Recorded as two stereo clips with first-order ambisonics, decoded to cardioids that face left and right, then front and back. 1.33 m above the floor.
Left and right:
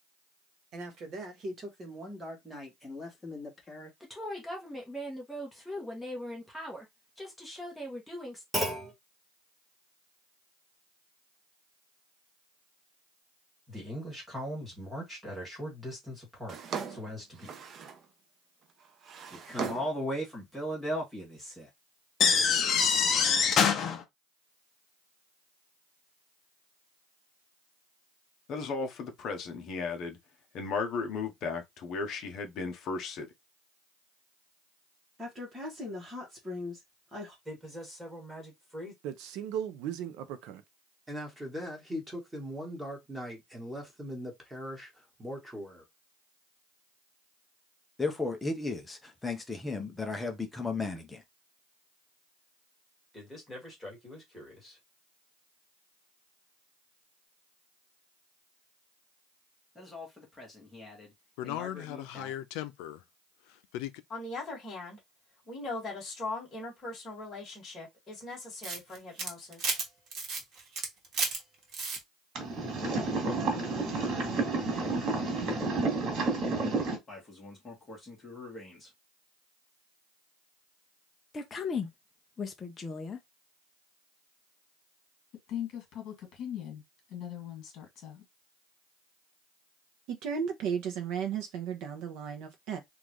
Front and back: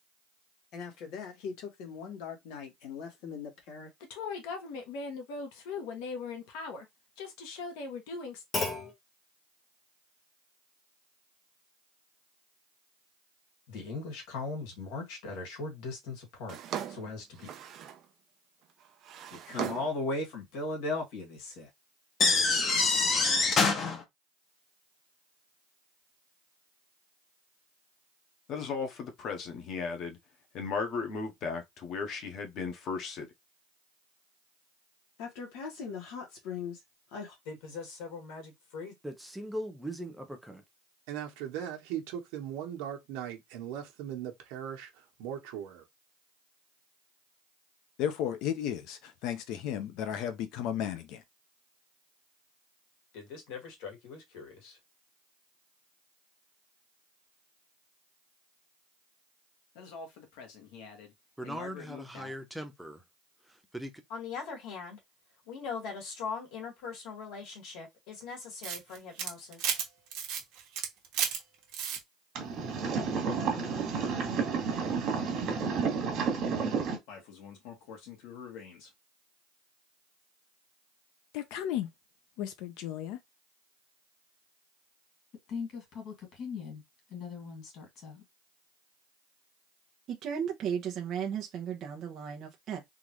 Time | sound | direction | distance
0.7 | a man speaking | 45° right | 1.2 m
4.0 | a woman speaking | 5° left | 1.2 m
8.5 | a clunk | 25° right | 1.0 m
13.7 | a man speaking | 5° right | 2 m
16.5 | a drawer | 140° right | 0.6 m
19.3 | a man speaking | 5° right | 2 m
22.2 | a door slam | 50° left | 0.7 m
28.5 | a man speaking | 45° left | 0.9 m
35.2 | a woman speaking | 10° right | 1.4 m
37.5 | a man speaking | straight ahead | 2 m
39.0 | a man speaking | 90° right | 0.6 m
41.1 | a man speaking | 170° right | 1.1 m
48.0 | a man speaking | 10° left | 0.7 m
53.1 | a man speaking | 5° left | 2.0 m
59.8 | a man speaking | 5° left | 1.5 m
61.4 | a man speaking | 90° left | 0.6 m
64.1 | a woman speaking | 20° left | 1.9 m
68.6 | a camera shutter | 145° right | 1.1 m
72.3 | boiling | 135° right | 1.7 m
77.1 | a man speaking | 20° left | 1.5 m
81.3 | a woman speaking | 20° left | 0.5 m
85.3 | a woman speaking | 45° left | 2 m
90.1 | a woman speaking | 125° right | 0.7 m